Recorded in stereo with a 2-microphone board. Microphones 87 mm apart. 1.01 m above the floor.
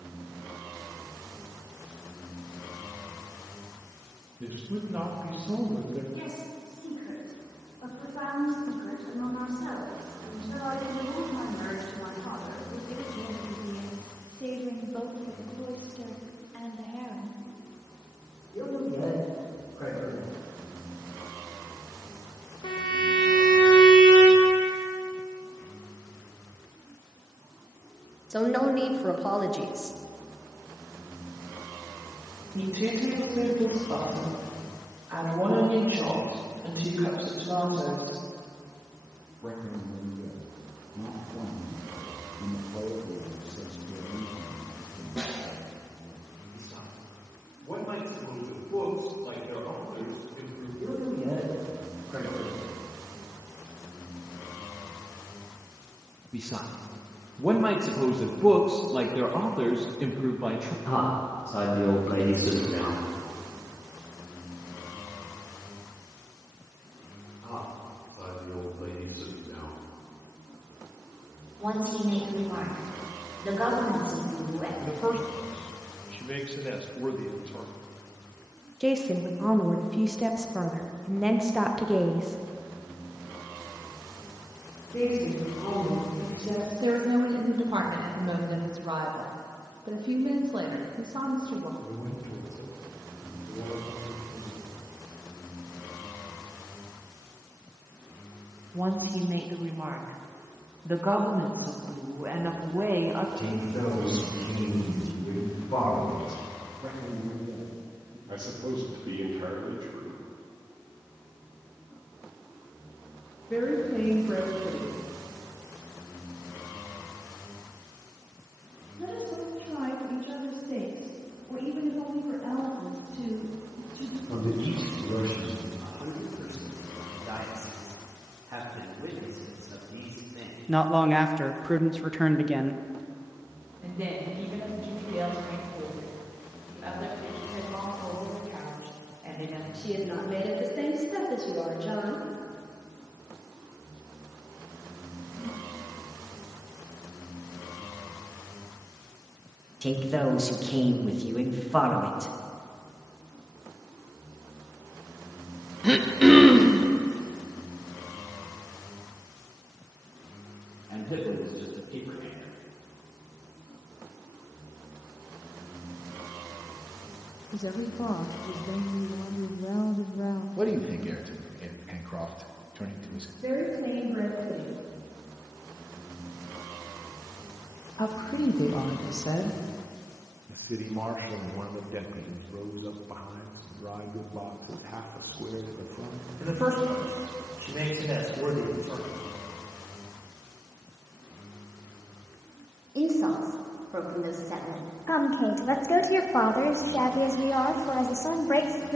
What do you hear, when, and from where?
4.4 s a man speaking: 20° right (ahead or behind), 1.7 m
6.1 s a woman speaking: 80° left, 2.5 m
12.9 s a woman speaking: 15° left (ahead or behind), 1.4 m
18.5 s a man speaking: 55° left (ahead or behind), 3.5 m
22.6 s a violin: 65° left (ahead or behind), 0.9 m
28.3 s a woman speaking: centre (ahead or behind), 0.7 m
32.5 s a woman speaking: 30° right (ahead or behind), 1.8 m
39.4 s a man speaking: centre (ahead or behind), 1.1 m
45.2 s a snare drum: centre (ahead or behind), 2 m
46.5 s a man speaking: 40° left (ahead or behind), 3.5 m
50.8 s a man speaking: 20° right (ahead or behind), 3 m
56.3 s a man speaking: 5° right (ahead or behind), 0.7 m
60.9 s a man speaking: 30° left (ahead or behind), 1.1 m
67.4 s a man speaking: 30° left (ahead or behind), 3 m
71.6 s a woman speaking: 15° right (ahead or behind), 3.5 m
74.8 s a man speaking: 15° left (ahead or behind), 1.0 m
78.8 s a woman speaking: 5° right (ahead or behind), 0.6 m
84.9 s a woman speaking: 40° left (ahead or behind), 3 m
86.8 s a woman speaking: 60° right (ahead or behind), 1.1 m
91.8 s a man speaking: 45° left (ahead or behind), 2.5 m
98.7 s a woman speaking: 25° right (ahead or behind), 0.9 m
103.4 s a man speaking: 80° left, 3.5 m
106.8 s a man speaking: 30° right (ahead or behind), 1.6 m
108.3 s a man speaking: 65° right (ahead or behind), 1.2 m
113.5 s a woman speaking: 10° left (ahead or behind), 1.5 m
119.0 s a woman speaking: 15° left (ahead or behind), 2 m
124.3 s a man speaking: 85° left, 3 m
125.8 s a man speaking: 45° right (ahead or behind), 1.5 m
130.7 s a man speaking: centre (ahead or behind), 0.5 m
133.8 s a woman speaking: 25° right (ahead or behind), 2 m
139.7 s a woman speaking: 5° left (ahead or behind), 1.2 m
145.3 s a whoosh: 15° left (ahead or behind), 2.5 m
149.8 s a man speaking: centre (ahead or behind), 0.9 m
155.8 s throat clearing: centre (ahead or behind), 0.6 m
160.9 s a man speaking: 65° left (ahead or behind), 2.5 m
167.5 s a woman speaking: 50° left (ahead or behind), 0.5 m
170.6 s a man speaking: 10° right (ahead or behind), 0.9 m
173.4 s a woman speaking: 40° right (ahead or behind), 2 m
178.0 s a woman speaking: 50° left (ahead or behind), 0.7 m
180.5 s a man speaking: 30° right (ahead or behind), 0.7 m
186.4 s a man speaking: 35° right (ahead or behind), 1.9 m
192.9 s a woman speaking: 40° right (ahead or behind), 1.3 m
195.1 s a woman speaking: 35° left (ahead or behind), 0.6 m